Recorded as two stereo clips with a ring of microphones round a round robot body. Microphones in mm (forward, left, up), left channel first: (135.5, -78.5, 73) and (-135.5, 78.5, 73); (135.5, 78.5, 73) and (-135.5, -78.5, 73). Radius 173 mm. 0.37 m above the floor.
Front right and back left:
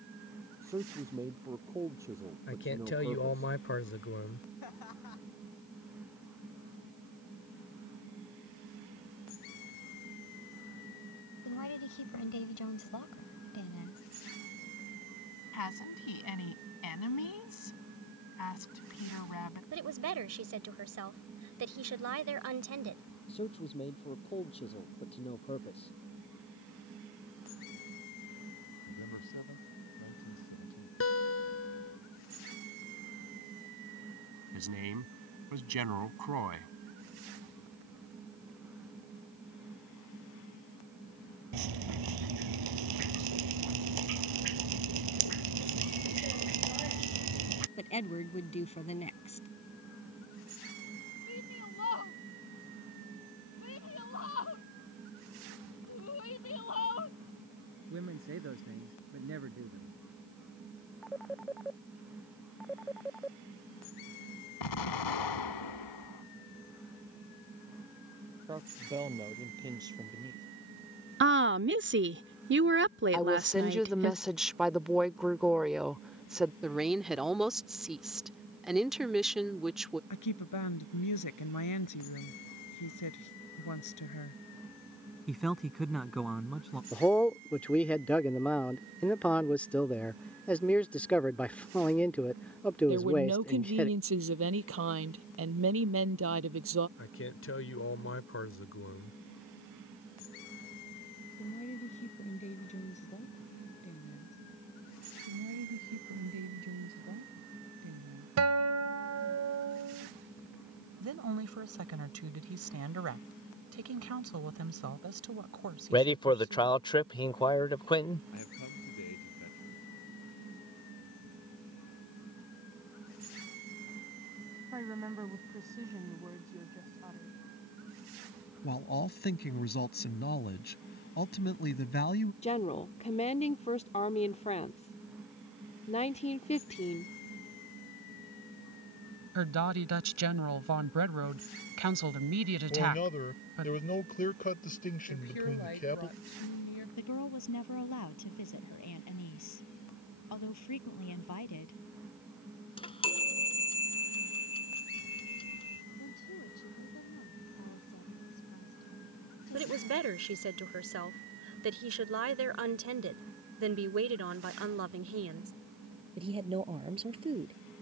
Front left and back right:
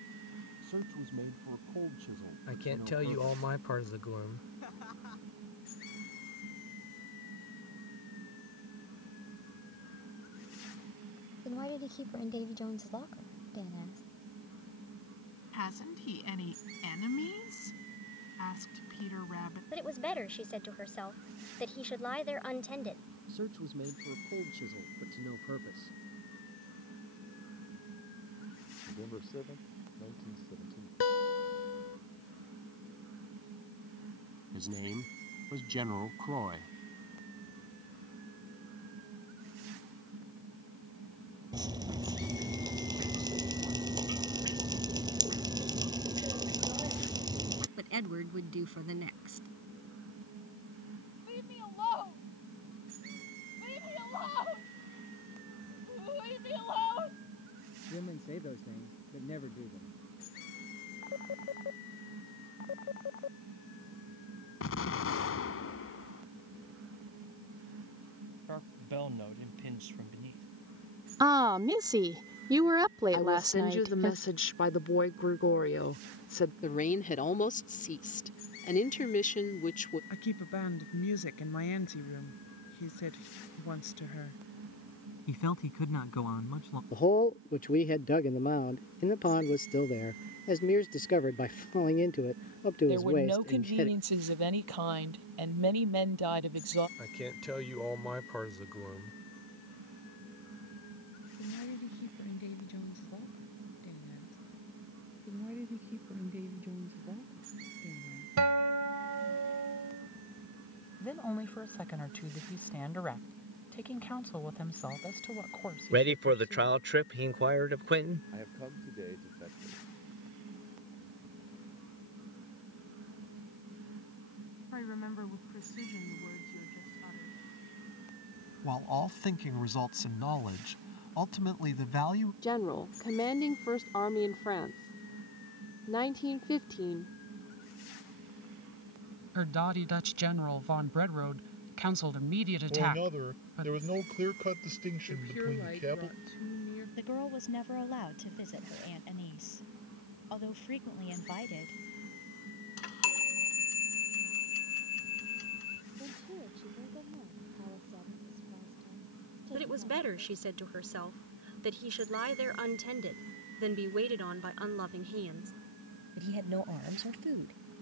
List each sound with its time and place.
0.6 s a man speaking: 130° right
2.5 s a man speaking: 10° left
4.6 s laughter: 10° right
11.4 s a woman speaking: 45° right
15.5 s a woman speaking: 15° right
19.7 s a woman speaking: 115° left
23.3 s a man speaking: 100° right
28.9 s a man speaking: 45° right
31.0 s a guitar: 20° left
34.5 s a man speaking: 135° left
41.5 s dripping: 130° left
47.8 s a woman speaking: 100° right
51.3 s a shout: 20° left
57.9 s a man speaking: 100° left
61.0 s a phone ringing: 60° left
64.6 s an explosion: 20° right
68.5 s a man speaking: 130° right
71.2 s a woman speaking: 140° left
73.1 s a woman speaking: 60° left
76.6 s a woman speaking: 65° left
80.1 s a woman speaking: straight ahead
85.3 s a man speaking: 60° left
86.9 s a man speaking: 50° left
92.9 s a woman speaking: 160° right
97.0 s a man speaking: 60° right
101.4 s a woman speaking: 40° left
105.3 s a woman speaking: 125° left
108.4 s a guitar: 175° right
111.0 s a woman speaking: 115° left
115.9 s a man speaking: 105° right
118.3 s a man speaking: 70° right
124.7 s a woman speaking: 70° left
128.6 s a man speaking: 30° left
132.4 s a woman speaking: 20° right
139.3 s a woman speaking: 175° right
142.7 s a man speaking: 90° right
145.1 s a woman speaking: 20° right
147.0 s a woman speaking: 10° left
152.8 s a chime: 45° left
156.0 s a woman speaking: 75° right
159.5 s a woman speaking: 175° right
166.2 s a woman speaking: 135° right